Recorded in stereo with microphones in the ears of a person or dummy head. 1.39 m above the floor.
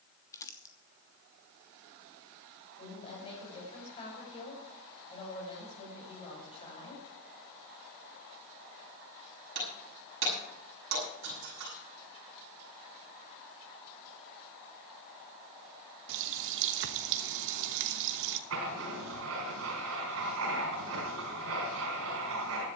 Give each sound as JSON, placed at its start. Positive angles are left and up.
{"t": 0.3, "sound": "crumpling", "side_deg": 15, "distance_m": 0.8}
{"t": 2.8, "sound": "a woman speaking", "side_deg": 30, "distance_m": 7.0}
{"t": 9.6, "sound": "breaking glass", "side_deg": -60, "distance_m": 6.5}
{"t": 16.1, "sound": "a running tap", "side_deg": -65, "distance_m": 1.0}
{"t": 18.5, "sound": "writing", "side_deg": -70, "distance_m": 3.5}